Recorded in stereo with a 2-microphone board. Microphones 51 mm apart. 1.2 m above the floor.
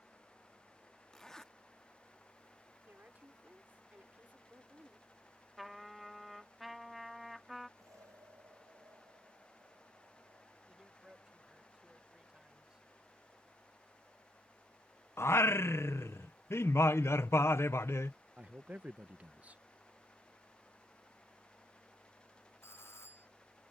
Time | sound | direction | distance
1.1 | a zipper | 10° left (ahead or behind) | ?
2.9 | a woman speaking | 35° right (ahead or behind) | ?
5.6 | a trumpet | centre (ahead or behind) | ?
7.8 | an explosion | 85° right | ?
10.7 | a man speaking | 15° right (ahead or behind) | ?
15.2 | singing | 55° left (ahead or behind) | ?
18.4 | a man speaking | 25° right (ahead or behind) | ?
22.6 | a doorbell | 55° left (ahead or behind) | ?